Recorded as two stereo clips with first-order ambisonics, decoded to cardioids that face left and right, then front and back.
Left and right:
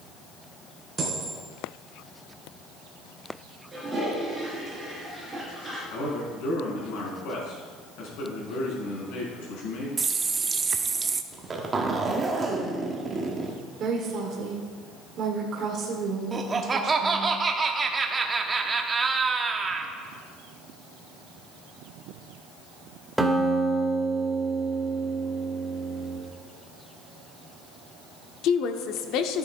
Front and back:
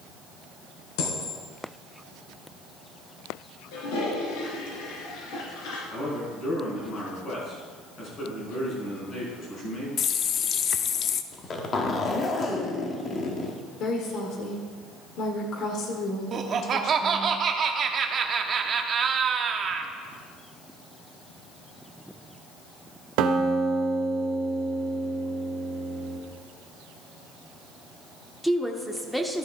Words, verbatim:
However, Durham, at my request, has put the version in the papers, which may... Very softly, Margaret crossed the room and touched me. She was suspicious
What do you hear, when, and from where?
1.0 s a dropped coin: 20° right, 3.5 m
3.7 s a toilet flushing: 5° right, 4.5 m
5.9 s a man speaking: 65° left, 5.5 m
10.0 s a running tap: 30° right, 0.5 m
11.3 s a zipper: 35° right, 1.2 m
13.8 s a woman speaking: 40° right, 1.8 m
16.3 s laughter: 145° right, 0.7 m
23.2 s a guitar: 175° right, 1.9 m
28.4 s a woman speaking: 90° left, 1.0 m